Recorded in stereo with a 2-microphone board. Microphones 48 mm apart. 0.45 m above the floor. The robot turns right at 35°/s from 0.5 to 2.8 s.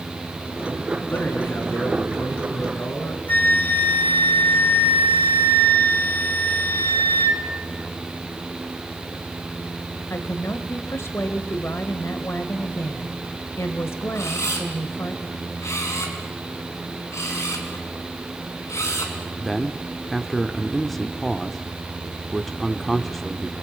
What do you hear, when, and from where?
1.1 s a man speaking: 40° left, 4.5 m; by 3.2 s 100° left, 4.5 m
3.3 s a flute: 40° left (ahead or behind), 2 m
10.1 s a woman speaking: 65° left (ahead or behind), 1.5 m
14.2 s a camera shutter: 80° left, 4 m
19.4 s a man speaking: 5° left (ahead or behind), 1.3 m